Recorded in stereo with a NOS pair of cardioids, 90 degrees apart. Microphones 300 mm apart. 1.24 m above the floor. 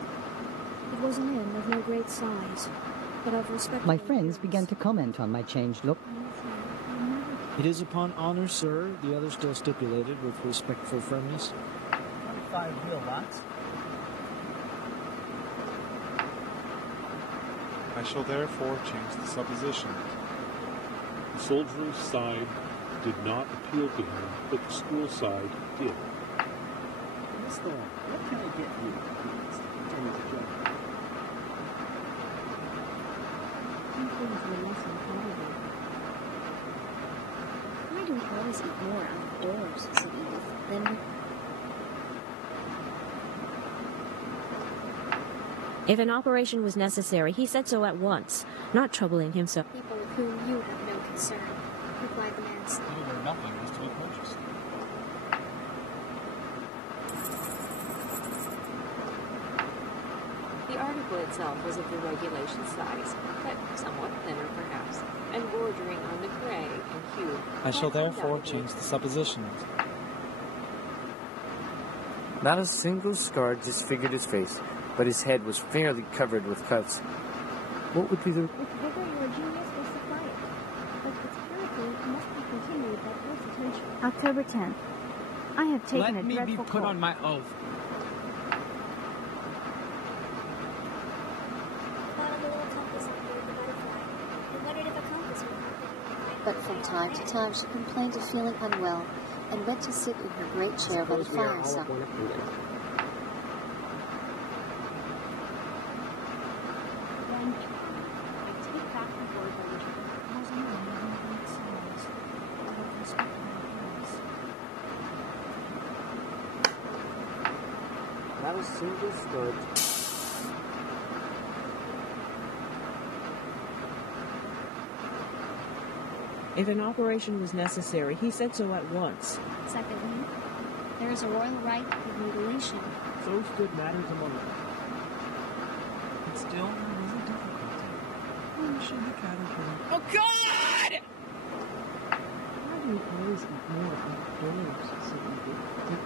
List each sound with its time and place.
0.9 s a woman speaking: 30° right
3.9 s a man speaking: 60° right
6.0 s a woman speaking: 40° right
7.6 s a man speaking: 65° right
12.2 s a man speaking: 5° left
17.9 s a man speaking: straight ahead
21.3 s a man speaking: 25° right
27.4 s a man speaking: 35° right
34.0 s a woman speaking: 25° right
37.9 s a woman speaking: 35° right
40.0 s a thud: 15° left
45.9 s a woman speaking: 50° right
49.7 s a woman speaking: 35° left
52.9 s a man speaking: 20° left
57.1 s keys jangling: 30° right
60.7 s a woman speaking: straight ahead
67.6 s a man speaking: 20° left
72.4 s a man speaking: 10° left
78.6 s a woman speaking: 30° left
84.0 s a woman speaking: 5° left
85.9 s a man speaking: 60° left
92.1 s a woman speaking: 25° left
96.5 s a woman speaking: 15° right
100.8 s a man speaking: 45° left
107.2 s a woman speaking: 65° left
110.2 s a woman speaking: 60° right
116.6 s a clap: 35° right
118.4 s a man speaking: 10° right
119.8 s frying: 70° left
126.6 s a woman speaking: 30° left
129.7 s a woman speaking: 35° left
133.2 s a man speaking: 60° left
136.3 s a woman speaking: 65° right
139.9 s a shout: 25° right
142.6 s a woman speaking: 50° right